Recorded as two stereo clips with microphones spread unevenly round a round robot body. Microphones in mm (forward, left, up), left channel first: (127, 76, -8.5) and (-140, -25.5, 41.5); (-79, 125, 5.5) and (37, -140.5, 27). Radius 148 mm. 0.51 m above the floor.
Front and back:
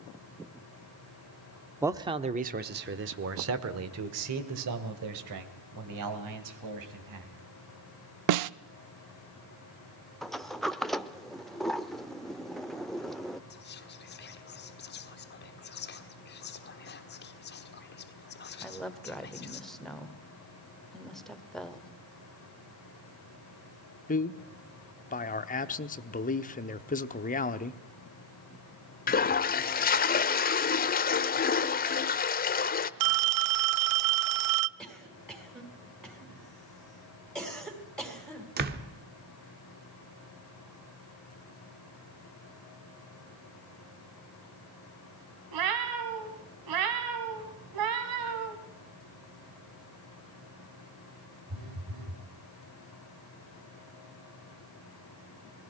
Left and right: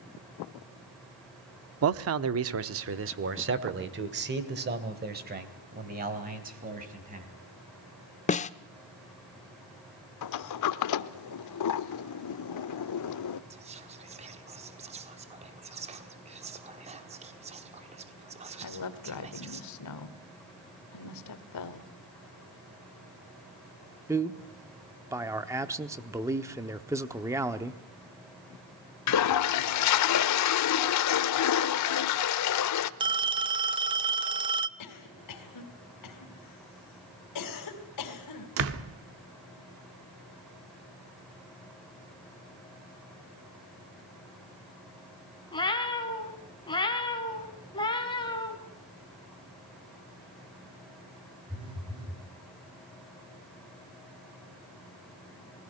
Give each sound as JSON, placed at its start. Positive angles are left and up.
{"t": 1.8, "sound": "a man speaking", "azimuth_deg": -70, "distance_m": 0.8}
{"t": 8.3, "sound": "a snare drum", "azimuth_deg": 175, "distance_m": 0.5}
{"t": 10.2, "sound": "a sliding door", "azimuth_deg": 105, "distance_m": 0.7}
{"t": 13.5, "sound": "whispering", "azimuth_deg": 0, "distance_m": 1.3}
{"t": 18.6, "sound": "a woman speaking", "azimuth_deg": 105, "distance_m": 1.5}
{"t": 24.1, "sound": "a man speaking", "azimuth_deg": 15, "distance_m": 0.9}
{"t": 29.1, "sound": "a toilet flushing", "azimuth_deg": 80, "distance_m": 0.6}
{"t": 33.0, "sound": "a phone ringing", "azimuth_deg": -140, "distance_m": 0.6}
{"t": 34.8, "sound": "a cough", "azimuth_deg": 120, "distance_m": 3.0}
{"t": 38.6, "sound": "a door slam", "azimuth_deg": -100, "distance_m": 1.2}
{"t": 45.5, "sound": "a cat meowing", "azimuth_deg": -170, "distance_m": 2.5}
{"t": 51.5, "sound": "a phone buzzing", "azimuth_deg": -140, "distance_m": 3.5}